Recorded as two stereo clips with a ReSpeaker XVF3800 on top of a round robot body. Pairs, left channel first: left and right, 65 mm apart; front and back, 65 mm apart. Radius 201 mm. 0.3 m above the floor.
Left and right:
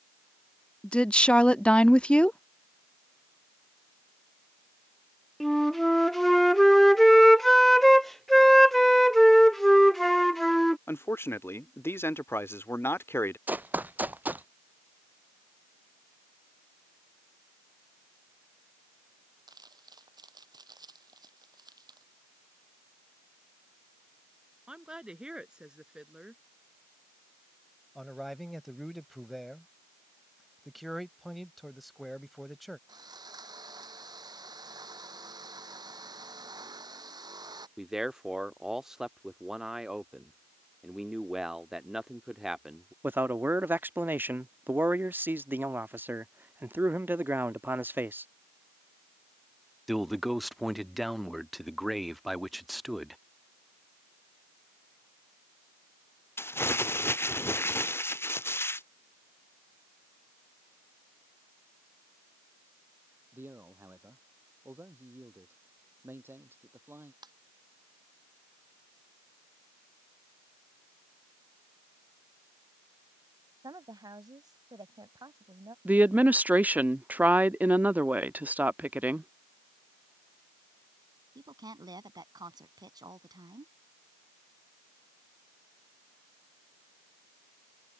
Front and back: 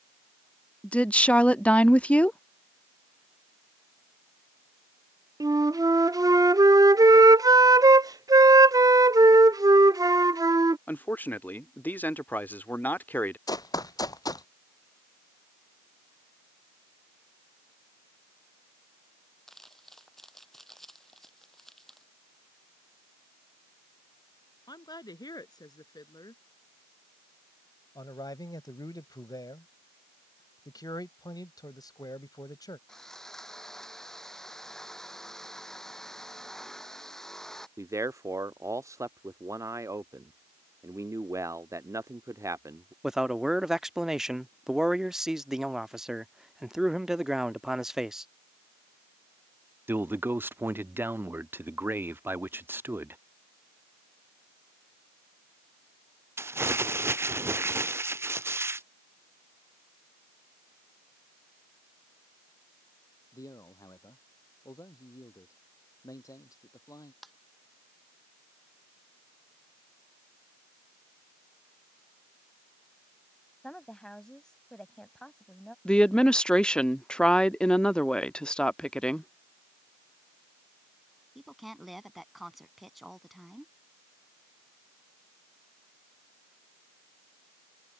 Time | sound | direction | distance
0.8 | a woman speaking | 40° left | ?
5.4 | a flute | 175° left | ?
10.9 | a man speaking | 50° left | ?
13.5 | running footsteps | 25° right | ?
19.5 | crumpling | 85° right | ?
24.7 | a woman speaking | 10° right | ?
27.9 | a man speaking | straight ahead | ?
32.9 | sawing | 85° right | ?
37.8 | a man speaking | 170° right | ?
43.0 | a man speaking | 105° right | ?
49.9 | a man speaking | straight behind | ?
56.4 | crumpling | 135° left | ?
63.3 | a man speaking | 35° right | ?
67.2 | a ringtone | 90° right | ?
73.6 | a woman speaking | 80° right | ?
75.8 | a woman speaking | 60° right | ?
81.3 | a woman speaking | 90° right | ?